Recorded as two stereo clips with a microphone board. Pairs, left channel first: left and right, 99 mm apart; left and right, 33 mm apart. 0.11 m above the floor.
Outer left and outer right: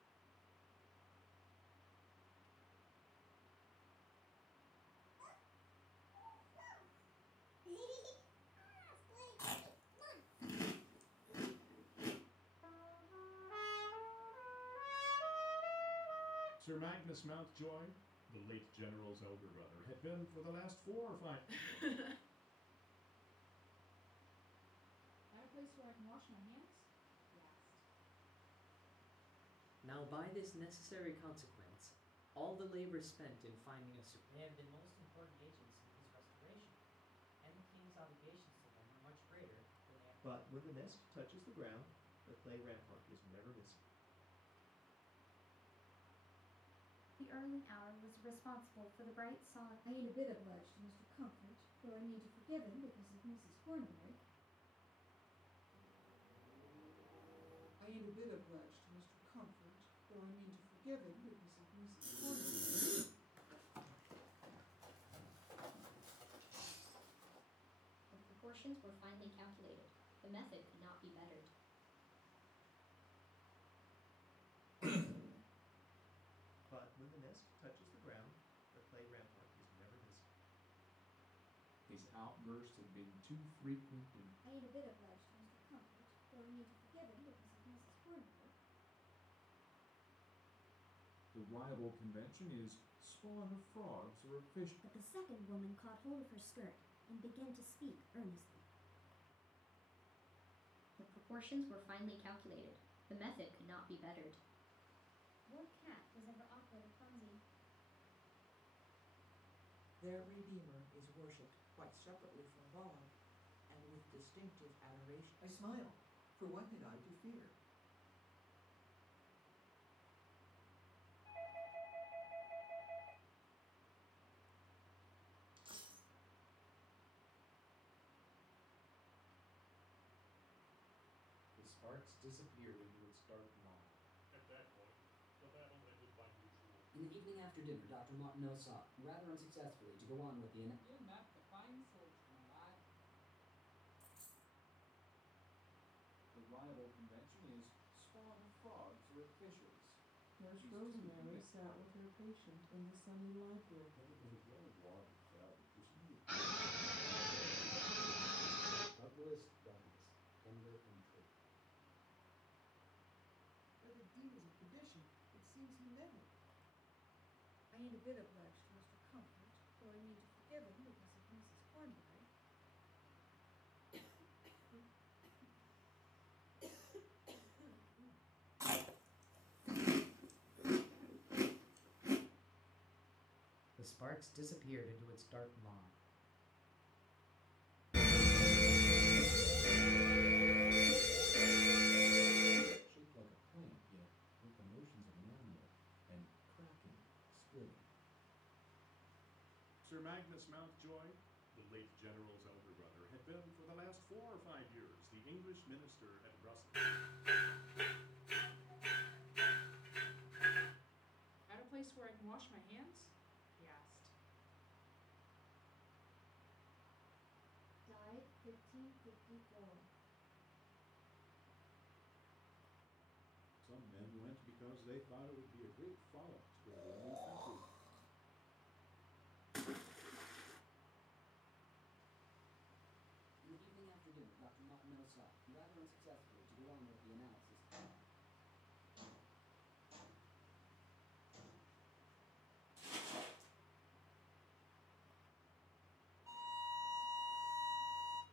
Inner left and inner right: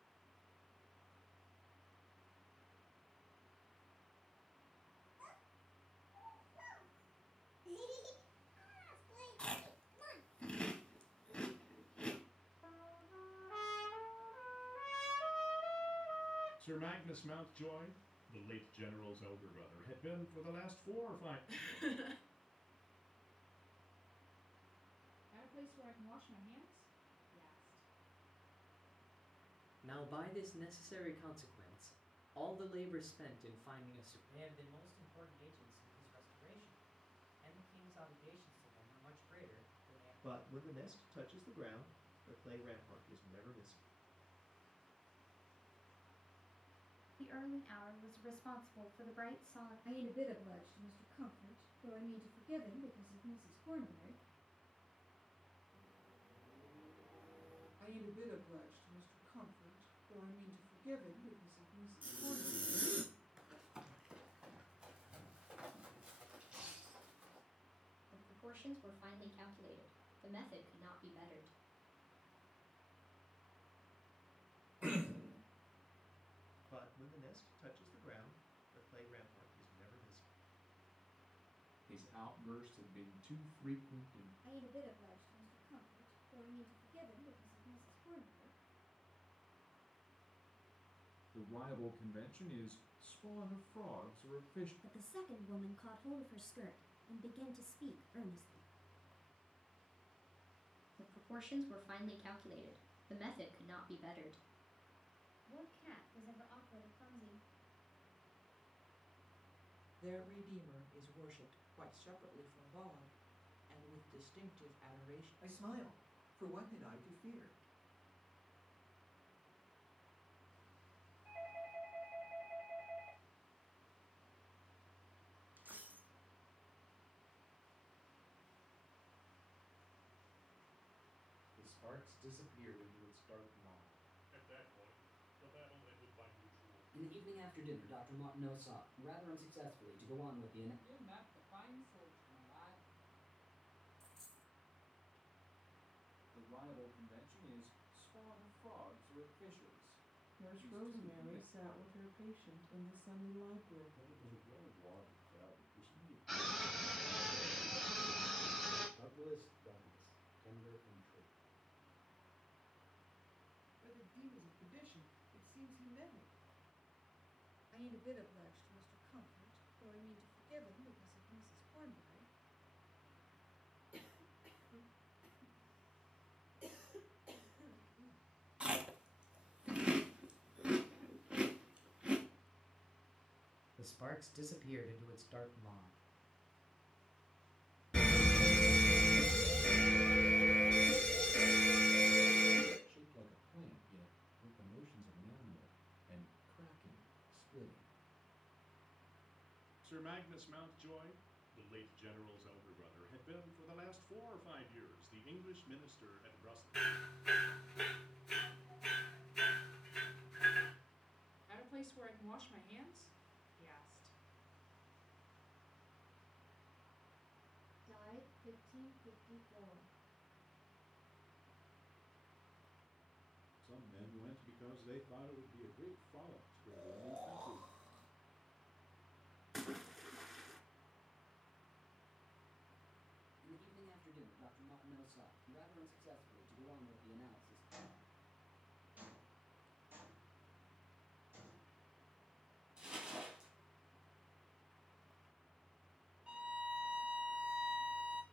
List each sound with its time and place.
5.2 s a child speaking: 45° right (ahead or behind), 2.5 m; by 10.2 s 45° left (ahead or behind), 1.8 m
9.4 s chewing: 25° left (ahead or behind), 1.1 m
12.6 s a trumpet: centre (ahead or behind), 2.5 m
16.6 s a man speaking: 25° left (ahead or behind), 1.5 m
21.5 s laughter: 10° left (ahead or behind), 1.3 m
25.3 s a woman speaking: 45° right (ahead or behind), 1.8 m
29.8 s a man speaking: centre (ahead or behind), 1.1 m
34.3 s a man speaking: 60° right (ahead or behind), 5 m
40.2 s a man speaking: 25° right (ahead or behind), 3.5 m
47.2 s a woman speaking: 25° left (ahead or behind), 1.4 m
49.9 s a woman speaking: 40° right (ahead or behind), 1.5 m
55.7 s a microwave: 60° right (ahead or behind), 4 m
57.8 s a woman speaking: 70° right (ahead or behind), 3 m
62.0 s a zipper: 60° right (ahead or behind), 1.8 m
63.4 s running footsteps: 20° right (ahead or behind), 1.8 m; by 67.4 s 50° right (ahead or behind), 5 m
66.4 s a dropped coin: 30° right (ahead or behind), 5 m
68.1 s a woman speaking: 65° right (ahead or behind), 3 m
74.8 s throat clearing: 45° right (ahead or behind), 2 m
76.7 s a man speaking: 25° left (ahead or behind), 1.4 m
81.9 s a man speaking: 35° right (ahead or behind), 4 m
84.4 s a woman speaking: 60° right (ahead or behind), 3 m
91.3 s a man speaking: 35° left (ahead or behind), 1.8 m
94.8 s a woman speaking: 15° left (ahead or behind), 1.3 m
101.0 s a woman speaking: 15° right (ahead or behind), 1.2 m
105.5 s a woman speaking: 20° left (ahead or behind), 2.0 m
110.0 s a woman speaking: 25° right (ahead or behind), 1.6 m
115.4 s a man speaking: 65° right (ahead or behind), 3.5 m
121.2 s a doorbell: 55° right (ahead or behind), 3 m
125.6 s a dropped coin: 60° right (ahead or behind), 0.6 m
131.6 s a man speaking: 60° right (ahead or behind), 4 m
134.3 s a man speaking: 60° right (ahead or behind), 5 m
136.9 s a man speaking: 50° right (ahead or behind), 3 m
140.8 s a woman speaking: 65° right (ahead or behind), 3.5 m
144.0 s a dropped coin: 5° left (ahead or behind), 2 m
146.3 s a man speaking: 65° right (ahead or behind), 4 m
150.4 s a woman speaking: 55° right (ahead or behind), 2.0 m
153.9 s a man speaking: 25° left (ahead or behind), 2 m
156.3 s a scream: 10° right (ahead or behind), 1.4 m
159.0 s a man speaking: 45° right (ahead or behind), 3 m
163.8 s a man speaking: 45° right (ahead or behind), 1.5 m
167.7 s a woman speaking: 15° right (ahead or behind), 1.3 m
173.9 s a cough: 55° right (ahead or behind), 5 m
178.6 s chewing: 30° right (ahead or behind), 0.8 m
183.8 s a man speaking: 5° left (ahead or behind), 1.1 m
187.9 s a fire alarm: 15° left (ahead or behind), 3 m
192.9 s a man speaking: 30° right (ahead or behind), 1.9 m
199.8 s a man speaking: 25° right (ahead or behind), 1.2 m
206.7 s hammering: 10° left (ahead or behind), 1.0 m
211.5 s a woman speaking: 10° left (ahead or behind), 1.5 m
217.9 s a woman speaking: 20° right (ahead or behind), 2.5 m
223.6 s a man speaking: 5° left (ahead or behind), 1.3 m
226.7 s snoring: 40° right (ahead or behind), 2.5 m
229.5 s a splash: centre (ahead or behind), 0.6 m
233.4 s a man speaking: 55° right (ahead or behind), 3 m
237.7 s footsteps: 10° right (ahead or behind), 1.5 m; by 241.7 s 90° right, 3.5 m
242.8 s crumpling: 35° right (ahead or behind), 3.5 m
246.3 s a violin: 30° right (ahead or behind), 0.5 m